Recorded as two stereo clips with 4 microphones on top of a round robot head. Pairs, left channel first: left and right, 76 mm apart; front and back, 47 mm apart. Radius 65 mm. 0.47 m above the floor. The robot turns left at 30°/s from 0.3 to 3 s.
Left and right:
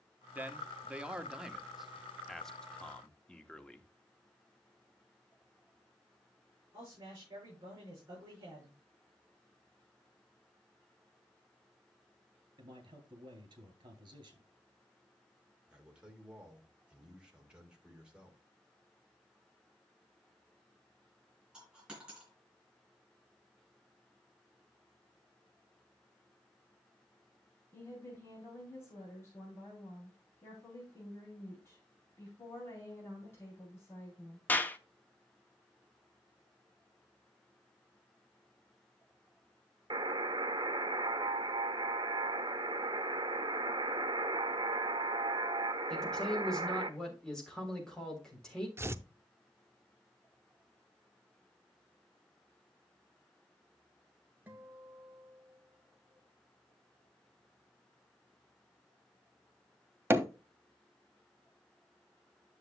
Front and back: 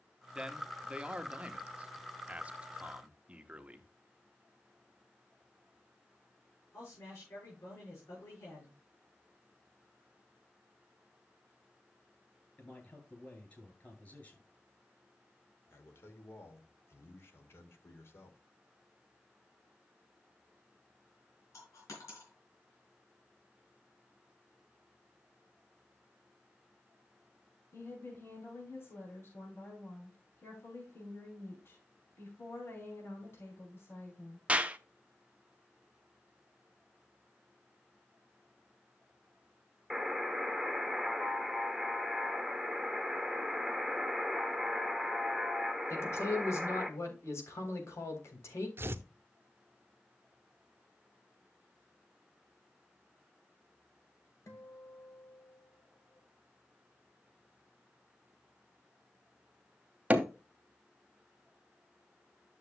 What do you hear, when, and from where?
0.3 s a man speaking: 130° right, 1.0 m; by 3.9 s 150° left, 1.0 m
6.7 s a man speaking: 35° right, 7 m
12.6 s a man speaking: 65° right, 3 m
15.7 s a man speaking: 10° right, 1.9 m
21.5 s a dropped coin: 10° right, 3.5 m
27.7 s a woman speaking: 30° left, 4 m
34.5 s a clap: 140° left, 0.9 m
39.9 s a buzzer: 90° right, 1.0 m
45.9 s a man speaking: 10° left, 3 m
48.8 s tearing paper: 145° right, 0.7 m
54.5 s a guitar: 20° right, 1.6 m
60.1 s hammering: 130° right, 1.2 m